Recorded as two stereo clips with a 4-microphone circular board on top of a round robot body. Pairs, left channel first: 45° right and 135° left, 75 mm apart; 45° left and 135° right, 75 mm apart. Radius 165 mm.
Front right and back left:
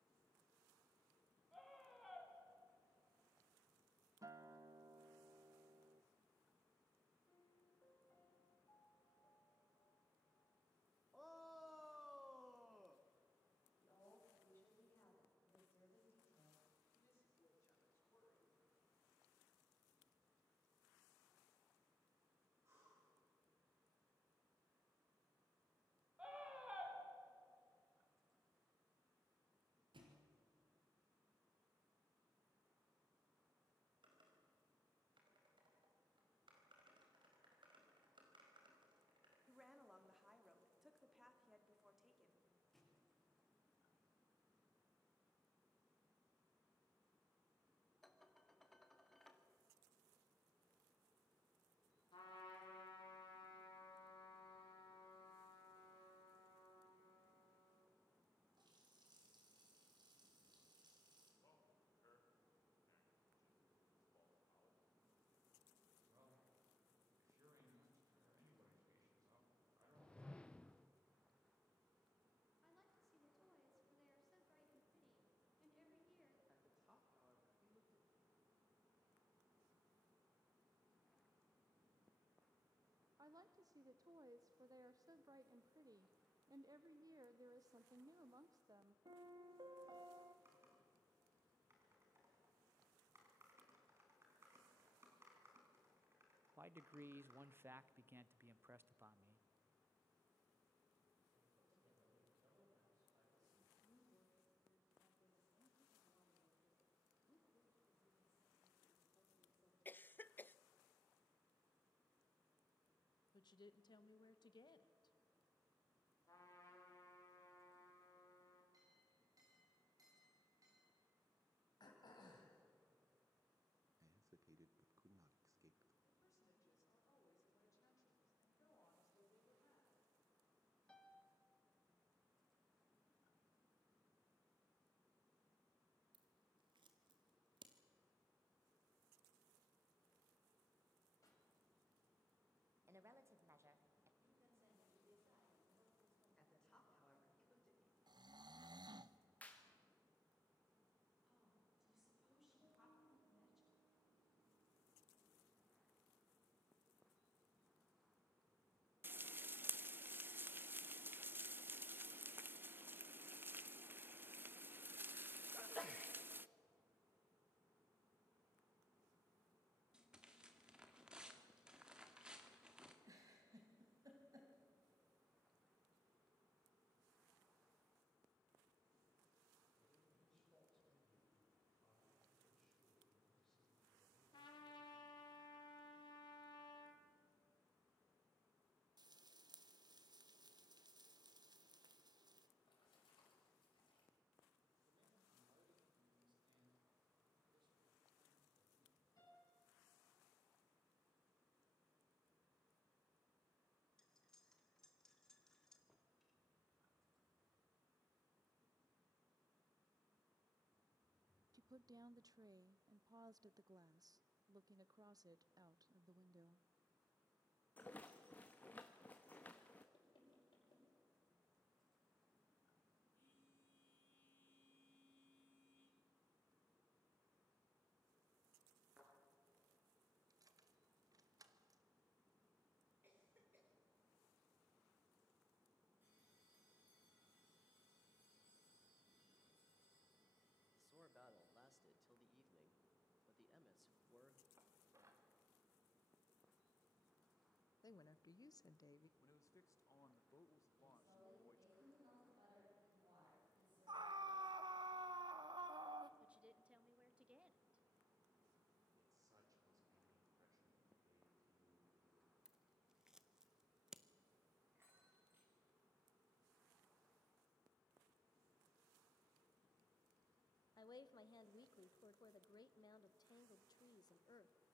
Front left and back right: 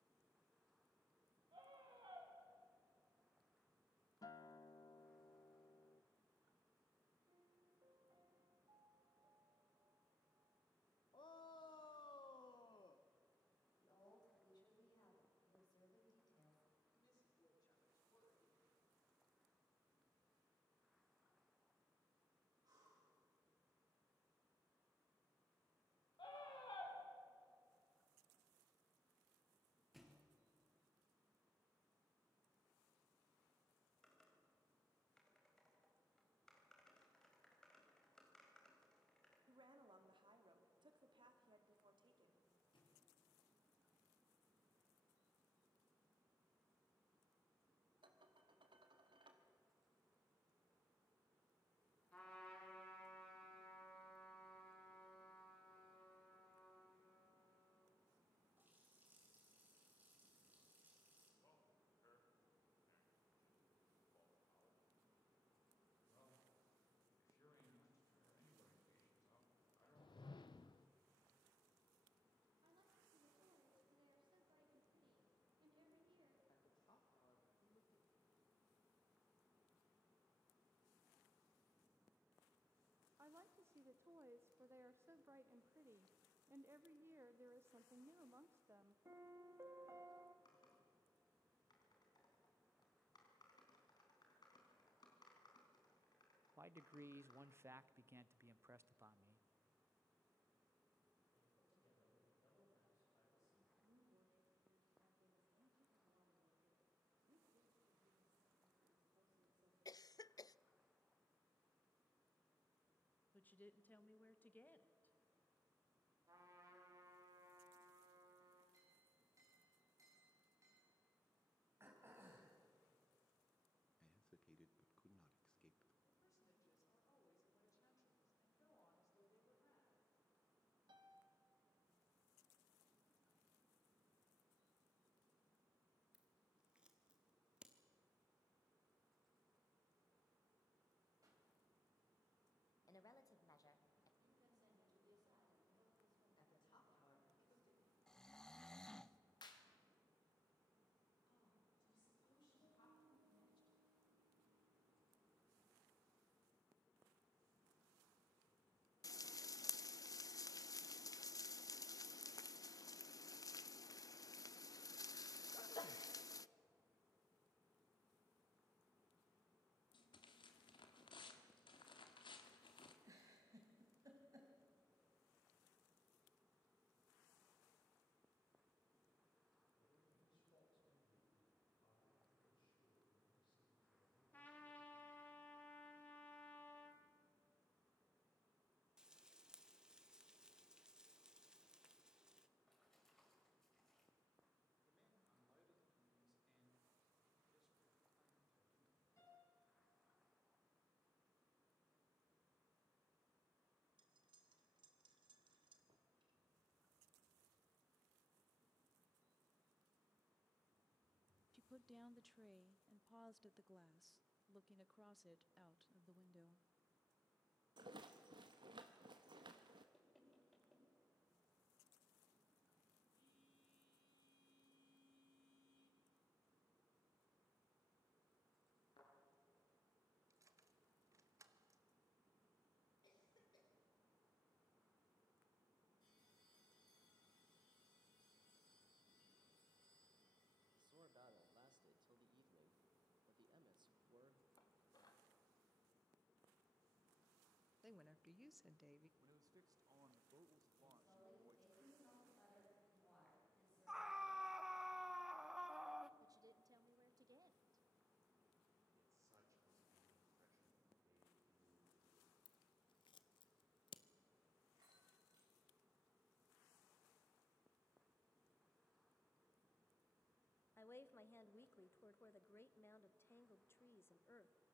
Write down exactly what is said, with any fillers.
He ran along the high road, took the path he had before taken. I like to see the toys, for they are so bright and pretty, and every year there is something new amongst them. By degrees, one fact began to be impressed upon me. But you didn't tell me where to get it. I hesitated but could not escape. Personages are always quite chances, and go on as though they were mad. In a relative measure, you can send him to the asylum. At the top, however, he was busy. She put down the tray and paused at the glass, looking across it out of the window. The sore battle lasted till the evening, but the Emmets were... They went after you, said Davy. When it was fixed on, the boat was launched in the voyage. But you didn't tell me where to get. It's such was the impression. I waved my hand weakly toward where the great mound of tangled trees and earth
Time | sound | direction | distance
1.5 | a scream | 135° right | 6 m
4.2 | a guitar | 85° left | 0.5 m
7.3 | a piano | 105° right | 3 m
11.1 | a shout | 45° left | 1.0 m
13.8 | a woman speaking | 15° left | 7 m
16.9 | a woman speaking | 10° left | 8 m
22.6 | breathing | 170° right | 8 m
26.2 | a scream | 60° left | 5 m
29.9 | a thud | 140° left | 3 m
34.0 | typing on a keyboard | 130° left | 4.5 m
39.5 | a woman speaking | 140° right | 2.5 m
42.7 | a thud | 45° left | 5.5 m
48.0 | dishes clattering | 130° right | 1.7 m
52.1 | a trumpet | 25° right | 5 m
58.6 | a running tap | 160° left | 4 m
61.4 | a man speaking | straight ahead | 4 m
66.1 | a man speaking | 90° left | 6 m
70.0 | a whoosh | 30° left | 0.6 m
72.6 | a woman speaking | 135° right | 3 m
76.5 | a man speaking | 50° left | 2.5 m
83.2 | a woman speaking | 170° left | 0.8 m
89.0 | a piano | 170° left | 0.9 m
90.5 | typing on a keyboard | 80° left | 3.5 m
96.6 | a man speaking | 175° right | 0.8 m
101.3 | a man speaking | 90° left | 6.5 m
103.8 | a woman speaking | 105° right | 2.5 m
109.8 | a cough | 20° left | 0.5 m
113.3 | a woman speaking | 20° right | 1.1 m
116.3 | a trumpet | 90° right | 3.5 m
118.7 | a clink | straight behind | 5.5 m
121.8 | throat clearing | 75° right | 3 m
124.0 | a man speaking | 120° left | 0.9 m
126.0 | a woman speaking | straight ahead | 5.5 m
130.9 | a piano | 125° right | 3 m
136.1 | scissors | 150° left | 1.0 m
141.2 | a pop | 90° right | 3.5 m
142.9 | a woman speaking | 85° left | 1.8 m
144.2 | a woman speaking | 170° right | 5.5 m
146.4 | a man speaking | 35° left | 5.5 m
148.1 | snoring | 130° left | 0.8 m
149.4 | a clap | 25° left | 2.5 m
151.2 | a woman speaking | 55° left | 9 m
152.6 | a guitar | 60° left | 5.5 m
159.0 | frying | 75° left | 0.6 m
165.5 | a sneeze | 45° left | 1.0 m
169.9 | tearing paper | 55° left | 1.5 m
173.0 | a giggle | straight behind | 2.5 m
179.8 | a man speaking | 40° left | 7.5 m
184.3 | a trumpet | 25° right | 1.9 m
189.0 | frying | 145° left | 1.2 m
192.7 | a splash | 35° right | 4.5 m
194.8 | a man speaking | 140° left | 4 m
199.2 | a piano | 5° right | 9 m
204.0 | cutlery clinking | 125° right | 0.9 m
205.9 | a drawer | 135° right | 1.6 m
211.5 | a woman speaking | 135° left | 0.6 m
217.8 | a rattle | 115° right | 0.6 m
219.9 | knocking | 40° right | 5.5 m
223.1 | a phone buzzing | 15° left | 4.5 m
229.0 | a thud | 60° left | 5.5 m
230.3 | keys jangling | 175° left | 0.9 m
233.0 | a cough | 70° left | 5 m
236.0 | a bell | 70° left | 8 m
240.8 | a man speaking | 135° right | 1.2 m
244.6 | dishes clattering | 85° left | 1.7 m
247.8 | a woman speaking | 45° right | 0.8 m
249.2 | a man speaking | 95° right | 0.9 m
250.8 | a woman speaking | 125° left | 7 m
253.9 | a scream | 145° left | 1.3 m
256.2 | a woman speaking | 155° right | 0.9 m
258.9 | a man speaking | straight behind | 3.5 m
262.4 | scissors | 50° left | 0.6 m
264.8 | a bell | 165° right | 6.5 m
270.8 | a woman speaking | 15° right | 0.9 m